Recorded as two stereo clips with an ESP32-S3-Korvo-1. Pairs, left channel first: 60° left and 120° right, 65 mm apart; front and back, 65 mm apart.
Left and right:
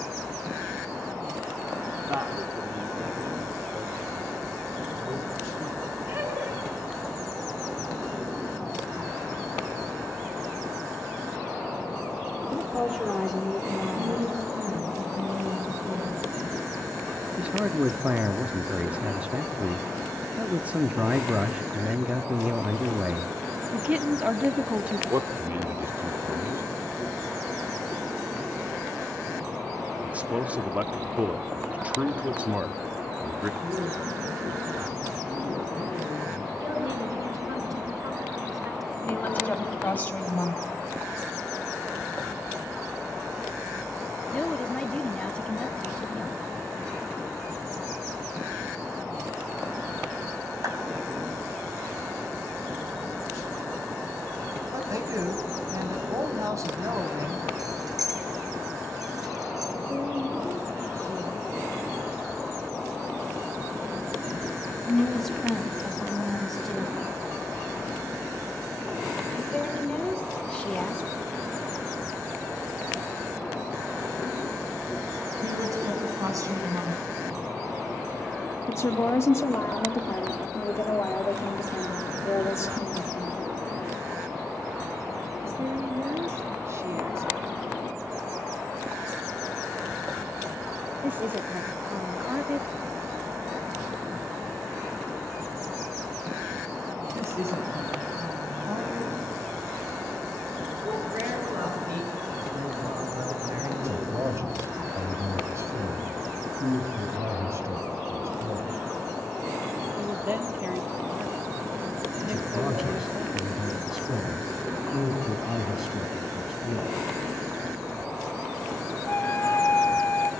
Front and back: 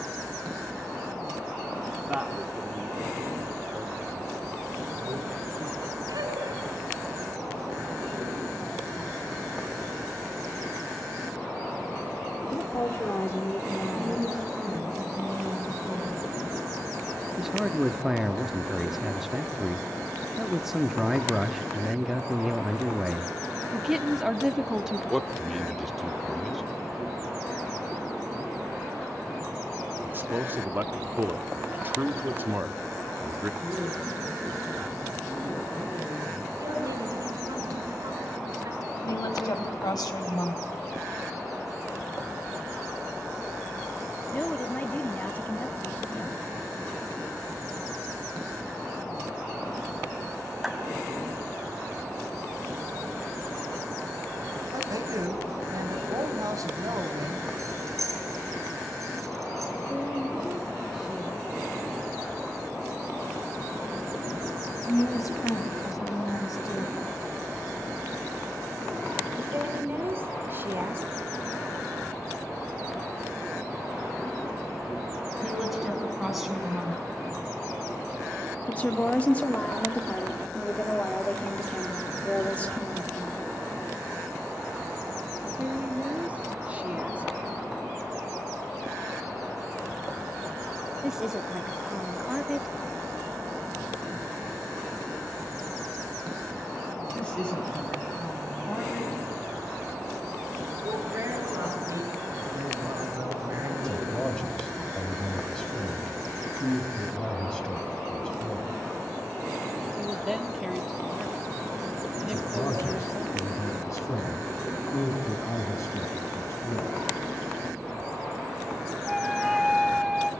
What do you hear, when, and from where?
2.1 s a man speaking: 110° right, 1.4 m; by 6.0 s 165° right, 3 m
6.1 s laughter: 170° right, 8 m
12.5 s a woman speaking: 35° right, 1.5 m
13.9 s a woman speaking: 90° right, 10 m
17.4 s a man speaking: 105° right, 0.6 m
23.7 s a woman speaking: 110° right, 1.3 m
25.1 s a man speaking: 90° right, 1.1 m
30.0 s a man speaking: 165° right, 0.9 m
33.6 s a man speaking: 80° right, 9.5 m
36.6 s a woman speaking: 150° right, 5.5 m
39.0 s a woman speaking: 5° right, 4 m
44.3 s a woman speaking: 5° left, 0.8 m
50.6 s a clap: 90° right, 4 m
54.7 s a man speaking: 155° right, 3 m
57.6 s keys jangling: 140° right, 7.5 m
59.7 s a woman speaking: 85° right, 5.5 m
64.9 s a woman speaking: 25° right, 3.5 m
69.4 s a woman speaking: 150° left, 1.6 m
75.4 s a woman speaking: 90° right, 6 m
78.7 s a woman speaking: 60° left, 1.2 m
85.4 s a woman speaking: 120° right, 1.0 m
91.0 s a woman speaking: 105° right, 0.7 m
97.1 s a woman speaking: 75° right, 4 m
100.8 s a man speaking: 130° right, 10 m
103.8 s a man speaking: 75° right, 3.5 m
110.0 s a man speaking: 95° right, 1.1 m
112.3 s a man speaking: 40° right, 5.5 m
119.0 s a flute: 100° left, 0.6 m